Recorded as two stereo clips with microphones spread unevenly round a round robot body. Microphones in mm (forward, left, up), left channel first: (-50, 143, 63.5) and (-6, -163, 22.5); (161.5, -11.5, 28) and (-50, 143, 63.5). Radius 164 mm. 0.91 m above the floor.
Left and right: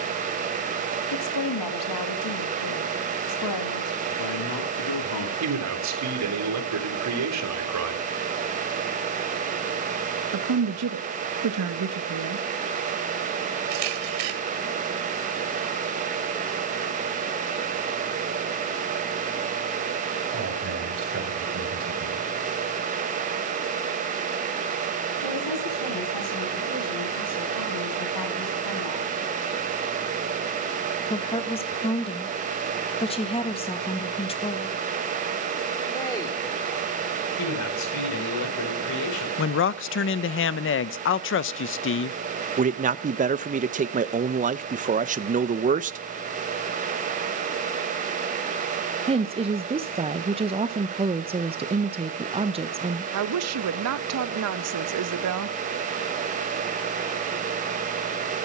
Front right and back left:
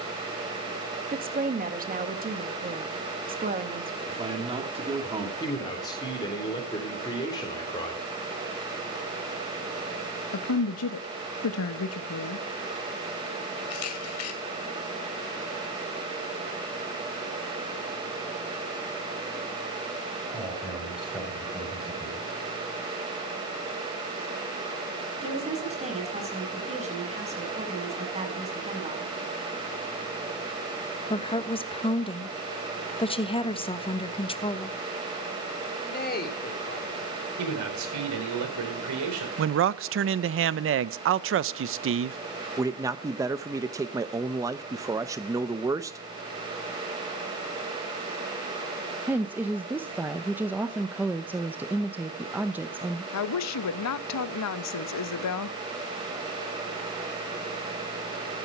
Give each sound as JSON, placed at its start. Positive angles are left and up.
{"t": 1.1, "sound": "a woman speaking", "azimuth_deg": 85, "distance_m": 1.8}
{"t": 4.1, "sound": "a man speaking", "azimuth_deg": 75, "distance_m": 2.5}
{"t": 5.4, "sound": "a man speaking", "azimuth_deg": -110, "distance_m": 3.5}
{"t": 10.3, "sound": "a woman speaking", "azimuth_deg": -50, "distance_m": 1.0}
{"t": 13.7, "sound": "a camera shutter", "azimuth_deg": -80, "distance_m": 2.0}
{"t": 20.3, "sound": "a man speaking", "azimuth_deg": -130, "distance_m": 5.5}
{"t": 25.2, "sound": "a woman speaking", "azimuth_deg": 80, "distance_m": 7.5}
{"t": 31.1, "sound": "a woman speaking", "azimuth_deg": 25, "distance_m": 1.4}
{"t": 35.8, "sound": "a man speaking", "azimuth_deg": 15, "distance_m": 2.5}
{"t": 37.4, "sound": "a man speaking", "azimuth_deg": 130, "distance_m": 4.5}
{"t": 39.4, "sound": "a man speaking", "azimuth_deg": 135, "distance_m": 0.5}
{"t": 42.6, "sound": "a man speaking", "azimuth_deg": -135, "distance_m": 0.6}
{"t": 49.1, "sound": "a woman speaking", "azimuth_deg": -125, "distance_m": 0.7}
{"t": 53.1, "sound": "a woman speaking", "azimuth_deg": -45, "distance_m": 0.8}